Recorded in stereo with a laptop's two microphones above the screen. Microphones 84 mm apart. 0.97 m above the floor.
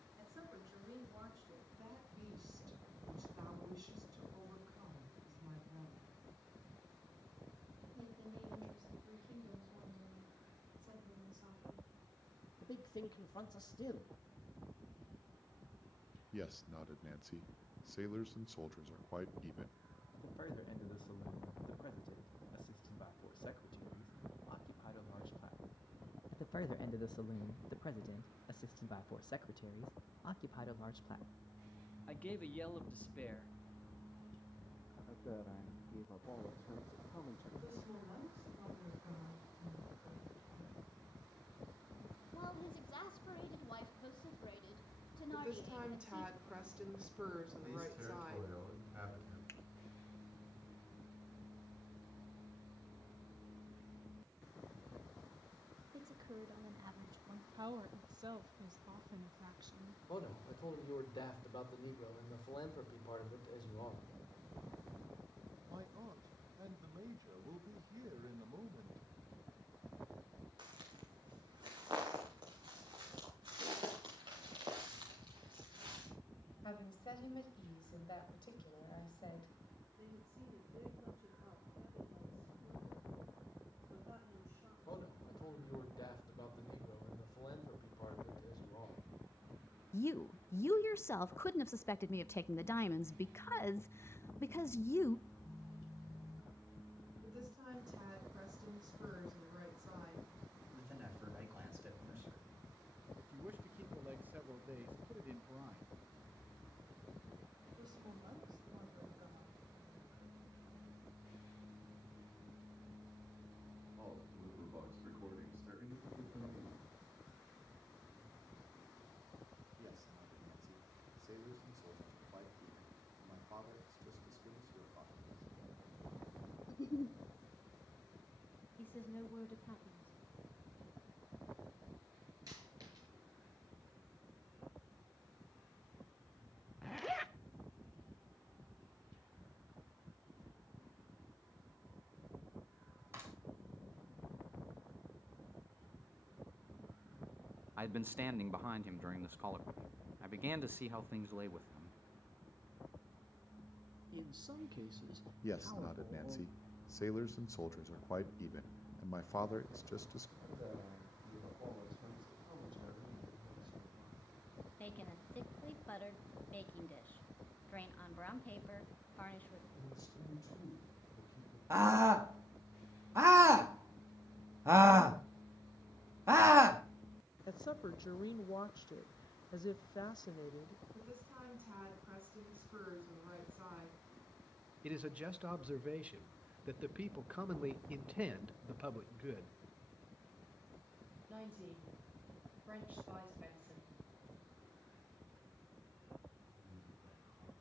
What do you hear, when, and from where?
0.2 s a woman speaking: 45° right (ahead or behind), 9 m
1.7 s a woman speaking: 50° right (ahead or behind), 10 m
7.9 s a woman speaking: 65° right (ahead or behind), 9.5 m
12.6 s a man speaking: 55° left (ahead or behind), 1.4 m
16.3 s a man speaking: centre (ahead or behind), 0.6 m
20.1 s a man speaking: 75° left (ahead or behind), 1.5 m
26.3 s a man speaking: 60° left (ahead or behind), 0.5 m
32.1 s a man speaking: 20° left (ahead or behind), 1.3 m
35.1 s a man speaking: 25° left (ahead or behind), 1.0 m
37.6 s a woman speaking: 30° right (ahead or behind), 9 m
42.3 s a woman speaking: 80° left, 2.0 m
45.3 s a woman speaking: 10° right (ahead or behind), 3.5 m
47.6 s a man speaking: 25° right (ahead or behind), 9 m
49.5 s a finger snap: 35° left (ahead or behind), 0.9 m
55.9 s a woman speaking: 55° right (ahead or behind), 1.6 m
57.5 s a woman speaking: 60° right (ahead or behind), 1.0 m
60.1 s a man speaking: 80° left, 3 m
65.7 s a man speaking: 50° right (ahead or behind), 1.2 m
70.6 s footsteps: 70° right (ahead or behind), 3.5 m
76.6 s a woman speaking: 70° left (ahead or behind), 4.5 m
80.0 s a woman speaking: 40° right (ahead or behind), 3.5 m
84.9 s a man speaking: 55° left (ahead or behind), 3.5 m
89.9 s a woman speaking: 30° left (ahead or behind), 0.6 m
95.3 s a phone buzzing: 40° left (ahead or behind), 1.1 m
97.2 s a woman speaking: 60° right (ahead or behind), 10 m
100.7 s a man speaking: 30° right (ahead or behind), 7 m
103.2 s a man speaking: 25° right (ahead or behind), 1.2 m
107.8 s a woman speaking: 60° right (ahead or behind), 5 m
114.0 s a man speaking: 25° right (ahead or behind), 5 m
119.8 s a man speaking: 45° right (ahead or behind), 2.5 m
126.7 s a giggle: 45° left (ahead or behind), 0.8 m
128.8 s a woman speaking: 20° left (ahead or behind), 1.2 m
132.5 s a dropped coin: 50° right (ahead or behind), 6.5 m
136.8 s a zipper: centre (ahead or behind), 0.8 m
143.1 s a clap: 30° right (ahead or behind), 4 m
147.8 s a man speaking: 25° right (ahead or behind), 0.7 m
154.1 s a man speaking: 65° right (ahead or behind), 1.1 m
155.4 s a man speaking: 40° left (ahead or behind), 0.6 m
160.4 s a man speaking: 80° right, 4.5 m
164.8 s a woman speaking: 20° left (ahead or behind), 1.6 m
169.8 s a man speaking: 45° left (ahead or behind), 4.5 m
171.7 s a scream: 35° right (ahead or behind), 1.2 m
177.5 s a woman speaking: 60° left (ahead or behind), 0.6 m
180.9 s a woman speaking: 25° right (ahead or behind), 10 m
184.8 s a man speaking: 15° right (ahead or behind), 0.7 m
191.3 s a woman speaking: 20° right (ahead or behind), 4.5 m
196.6 s a man speaking: 75° right (ahead or behind), 8.5 m